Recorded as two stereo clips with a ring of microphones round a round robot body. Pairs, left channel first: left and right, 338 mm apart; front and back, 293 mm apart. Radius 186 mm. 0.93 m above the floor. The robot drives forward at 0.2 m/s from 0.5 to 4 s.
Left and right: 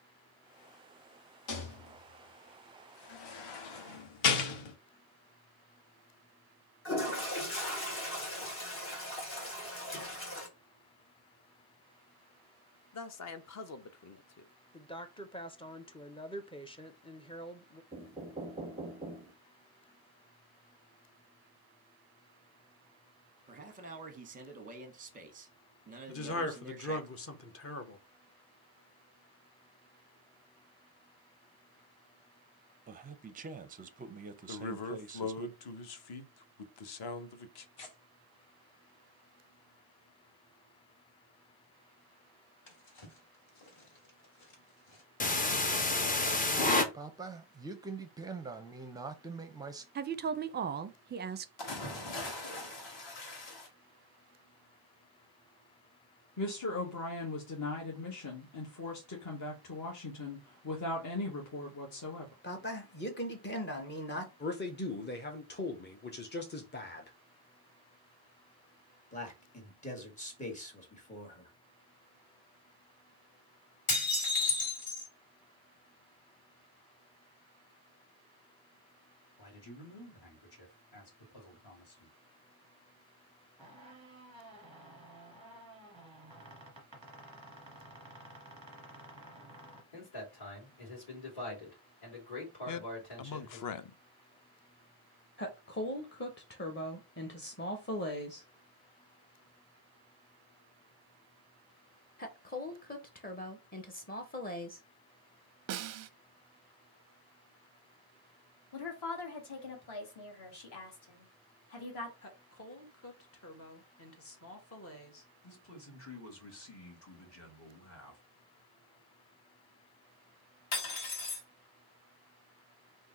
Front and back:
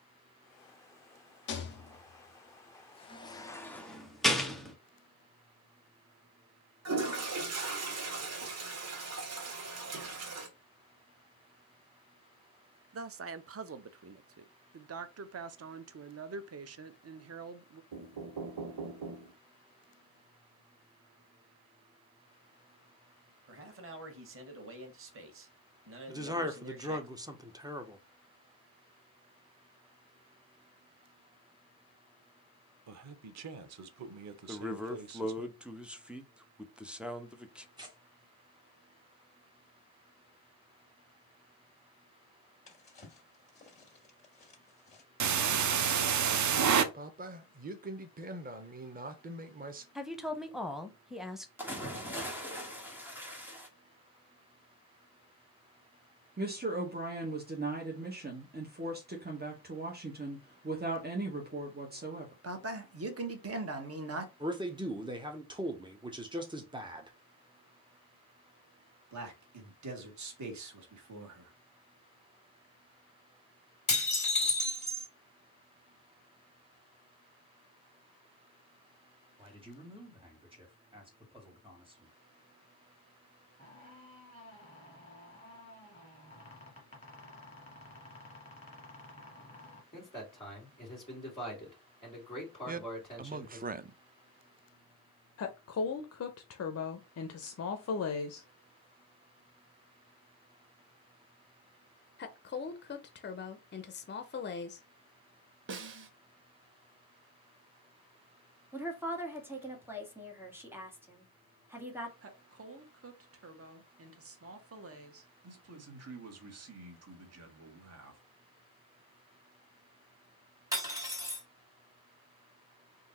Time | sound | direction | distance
1.5 | a rattle | 50° left | 0.9 m
6.8 | a toilet flushing | 145° left | 1.3 m
12.9 | a man speaking | 135° left | 0.7 m
14.7 | a woman speaking | 160° left | 0.7 m
17.9 | knocking | 165° right | 0.7 m
23.5 | a man speaking | 150° right | 1.2 m
26.1 | a man speaking | 110° left | 0.9 m
32.9 | a man speaking | 155° right | 0.6 m
34.5 | a man speaking | 95° left | 0.9 m
37.8 | tearing paper | 105° left | 1.6 m
42.7 | a drawer | 65° left | 2 m
45.2 | breathing | 155° left | 0.7 m
46.9 | a man speaking | 160° right | 0.6 m
50.0 | a woman speaking | 95° right | 0.6 m
51.6 | a splash | 95° left | 1.6 m
56.4 | a woman speaking | 125° left | 1.1 m
62.4 | a man speaking | 145° left | 1.3 m
64.4 | a man speaking | 115° left | 0.8 m
69.1 | a man speaking | 160° left | 1.6 m
73.9 | dishes clattering | 70° left | 2.5 m
79.4 | a man speaking | 105° left | 2 m
83.6 | a squeak | 40° right | 0.8 m
89.9 | a man speaking | 70° left | 2.5 m
92.7 | a man speaking | 120° left | 0.6 m
95.4 | a woman speaking | 35° left | 0.7 m
102.2 | a woman speaking | 35° left | 0.7 m
105.7 | a snare drum | 135° right | 0.5 m
108.7 | a woman speaking | 95° left | 1.7 m
112.2 | a woman speaking | 140° left | 1.3 m
115.4 | a man speaking | 140° left | 1.5 m
120.7 | cutlery clinking | 100° left | 1.7 m